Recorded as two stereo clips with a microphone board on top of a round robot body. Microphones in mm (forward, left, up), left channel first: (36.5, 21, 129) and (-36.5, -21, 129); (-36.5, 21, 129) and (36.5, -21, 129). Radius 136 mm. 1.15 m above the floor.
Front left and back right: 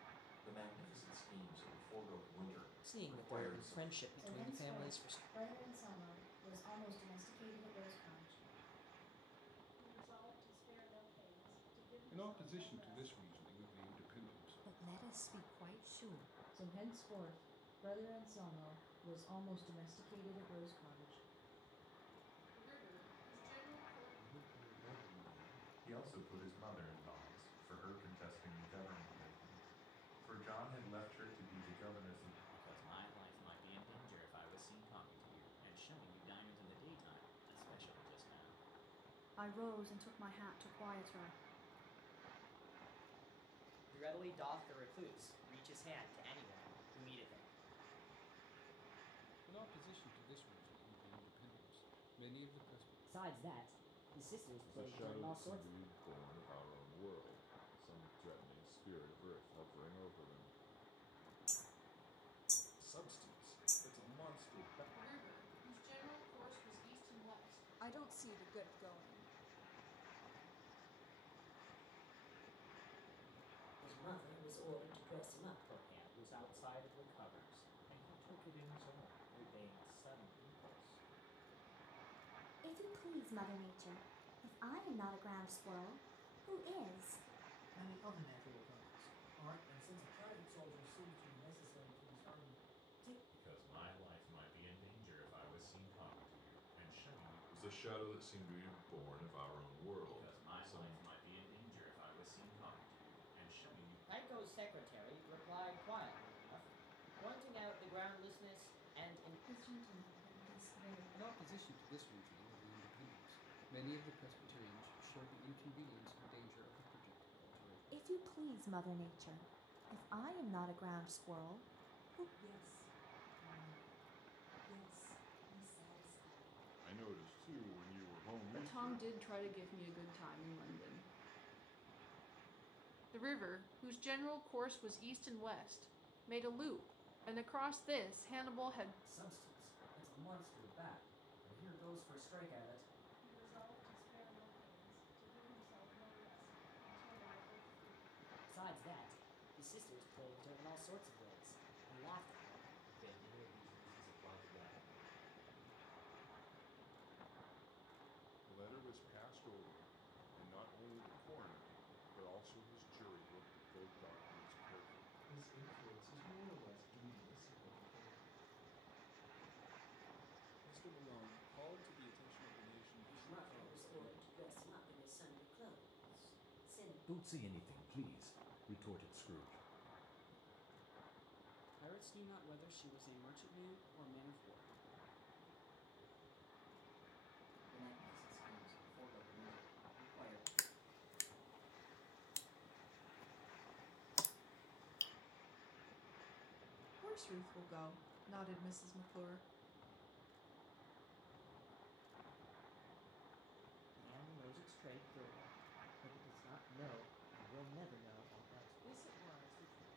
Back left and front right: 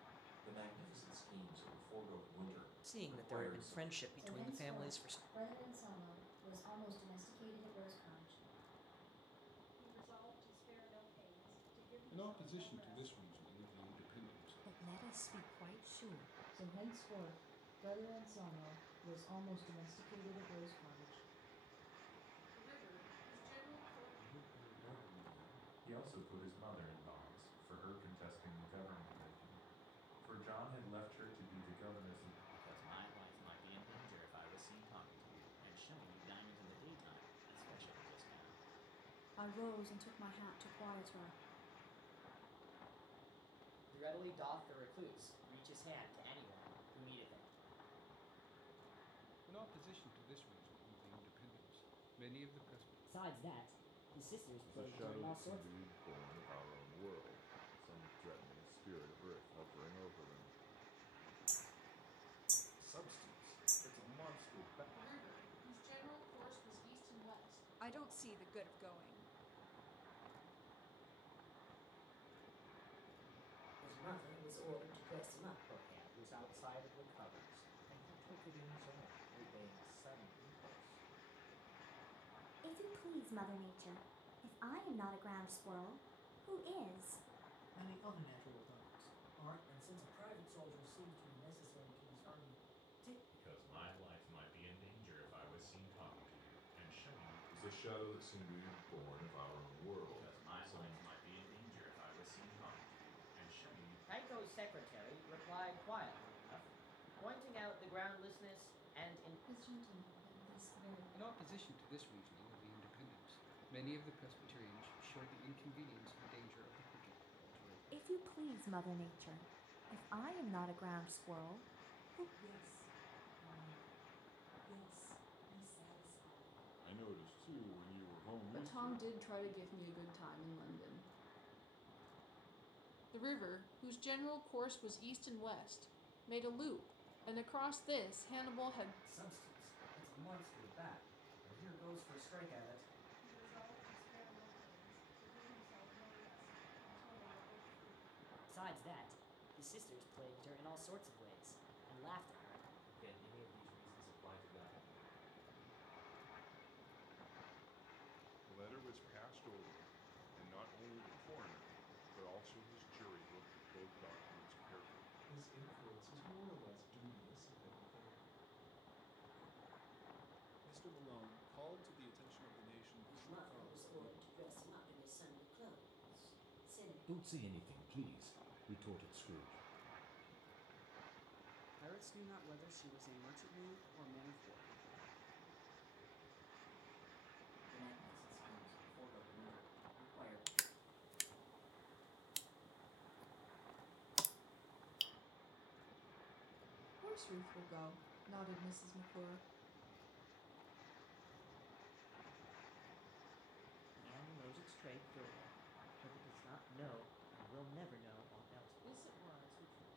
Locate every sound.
0.5 s a man speaking: 45° right, 2.5 m
2.8 s a man speaking: 60° left, 0.8 m
4.2 s a woman speaking: 40° right, 2.5 m
9.8 s a woman speaking: 110° right, 3.5 m
12.1 s a man speaking: 135° left, 1.1 m
14.7 s a woman speaking: 90° right, 0.9 m
16.5 s a woman speaking: 70° right, 1.1 m
22.6 s a woman speaking: 100° right, 3.5 m
24.2 s a man speaking: 160° left, 1.0 m
25.9 s a man speaking: 50° right, 2.5 m
32.5 s a man speaking: straight ahead, 1.1 m
39.4 s a woman speaking: 135° left, 0.6 m
43.9 s a man speaking: 65° right, 1.4 m
49.5 s a man speaking: 45° left, 0.8 m
53.1 s a man speaking: 150° left, 0.5 m
54.6 s a man speaking: 35° left, 0.6 m
61.5 s hammering: 50° right, 0.9 m
62.8 s a man speaking: 40° left, 1.3 m
64.9 s a woman speaking: 170° right, 3.5 m
67.8 s a woman speaking: 65° left, 0.6 m
73.8 s a woman speaking: 35° left, 1.7 m
75.7 s a man speaking: 25° left, 1.2 m
82.6 s a woman speaking: 95° right, 0.8 m
87.8 s a man speaking: 170° left, 1.5 m
89.7 s a man speaking: 120° right, 3.5 m
93.3 s a man speaking: 110° right, 3.5 m
97.5 s a man speaking: 115° left, 1.6 m
100.1 s a man speaking: 105° right, 3 m
104.1 s a man speaking: 135° right, 1.3 m
109.5 s a woman speaking: 40° right, 2.5 m
111.1 s a man speaking: 70° left, 1.3 m
117.9 s a woman speaking: 100° right, 0.5 m
122.3 s a woman speaking: 150° right, 2.5 m
126.8 s a man speaking: 130° left, 0.7 m
128.5 s a woman speaking: 105° left, 0.9 m
133.1 s a woman speaking: 135° left, 0.6 m
139.1 s a man speaking: 105° right, 4 m
143.2 s a woman speaking: 95° right, 3.5 m
148.5 s a man speaking: 65° left, 1.1 m
152.8 s a man speaking: 135° right, 2.0 m
158.5 s a man speaking: 65° left, 0.8 m
165.3 s a man speaking: 60° left, 1.9 m
170.6 s a man speaking: 60° left, 0.7 m
173.1 s a woman speaking: 35° right, 2.5 m
177.1 s a man speaking: 30° right, 0.6 m
181.8 s a man speaking: 20° left, 0.9 m
187.7 s a man speaking: 140° right, 2.5 m
190.5 s crushing: 55° left, 0.5 m
197.0 s a woman speaking: 65° right, 1.0 m
204.0 s a man speaking: 115° right, 0.9 m
208.8 s a woman speaking: 15° right, 1.0 m